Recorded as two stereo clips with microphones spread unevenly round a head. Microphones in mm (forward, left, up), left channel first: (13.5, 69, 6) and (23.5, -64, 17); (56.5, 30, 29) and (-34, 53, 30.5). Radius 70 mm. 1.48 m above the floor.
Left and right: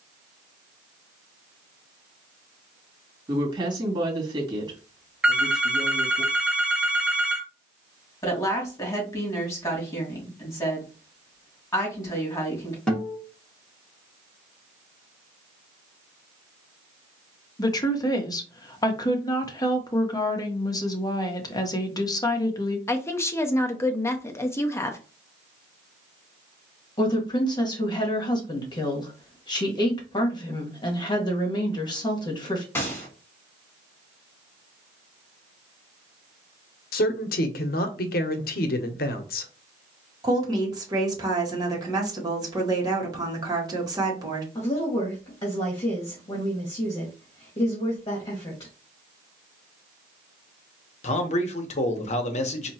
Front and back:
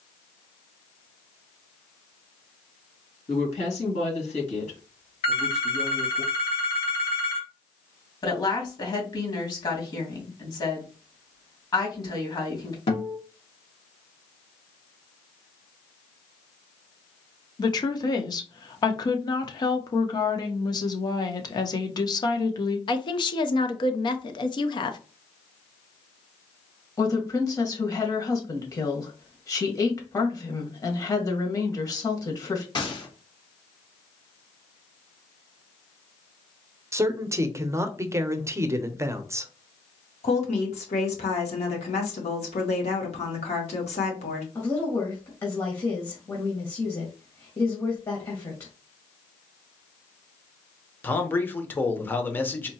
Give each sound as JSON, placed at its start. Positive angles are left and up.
{"t": 3.3, "sound": "a woman speaking", "azimuth_deg": -25, "distance_m": 2.5}
{"t": 5.2, "sound": "a phone ringing", "azimuth_deg": -5, "distance_m": 2.0}
{"t": 8.2, "sound": "a woman speaking", "azimuth_deg": 25, "distance_m": 2.5}
{"t": 12.9, "sound": "a guitar", "azimuth_deg": 15, "distance_m": 1.9}
{"t": 17.6, "sound": "a woman speaking", "azimuth_deg": 30, "distance_m": 1.0}
{"t": 22.9, "sound": "a woman speaking", "azimuth_deg": 25, "distance_m": 0.7}
{"t": 27.0, "sound": "a woman speaking", "azimuth_deg": 35, "distance_m": 1.7}
{"t": 32.8, "sound": "a gunshot", "azimuth_deg": 25, "distance_m": 1.6}
{"t": 36.9, "sound": "a man speaking", "azimuth_deg": 105, "distance_m": 0.8}
{"t": 40.2, "sound": "a woman speaking", "azimuth_deg": -25, "distance_m": 1.7}
{"t": 44.5, "sound": "a woman speaking", "azimuth_deg": 35, "distance_m": 1.7}
{"t": 51.0, "sound": "a man speaking", "azimuth_deg": 55, "distance_m": 1.0}